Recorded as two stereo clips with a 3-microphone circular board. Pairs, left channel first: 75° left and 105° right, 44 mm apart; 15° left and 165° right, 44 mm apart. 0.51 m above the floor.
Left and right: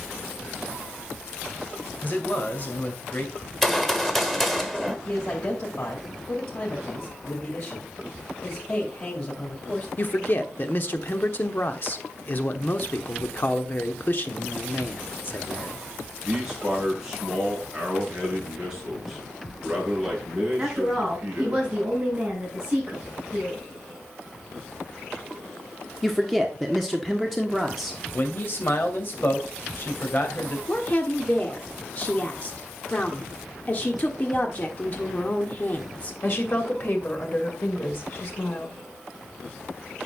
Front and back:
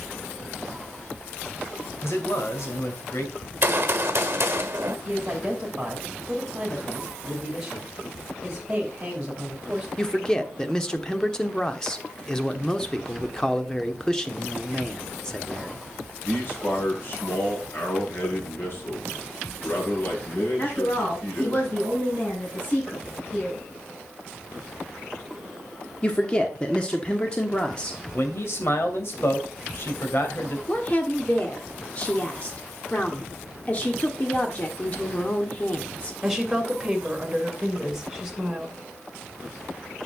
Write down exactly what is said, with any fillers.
As it was, and with great... He is identified before the time offense would be issued. His hate hangs upon a course. You forget that Mister Pemberton Bryce is what most people would call a very pushing young man, said Larry. These fired small arrow-headed missiles, rather like miniature After all, torpedoes. He was the only man that the secret created. You forget that Mister Pemberton Bryce... When he smiled and spoke, she forgot her... What have you there? She asked, frowning, as she took the object into her own hands. As she felt the paper under her fingers, she smiled.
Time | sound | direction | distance
2.0 | a man speaking | 30° left | 2.5 m
3.4 | a gunshot | 160° left | 1.4 m
5.0 | a man speaking | 120° left | 2.5 m
10.0 | a man speaking | 85° left | 1.0 m
16.2 | a man speaking | 30° right | 7 m
20.6 | a woman speaking | 40° right | 5 m
26.0 | a man speaking | 15° right | 1.3 m
28.1 | a man speaking | 40° left | 2.5 m
30.7 | a woman speaking | 50° left | 1.5 m
36.2 | a woman speaking | 115° left | 2.5 m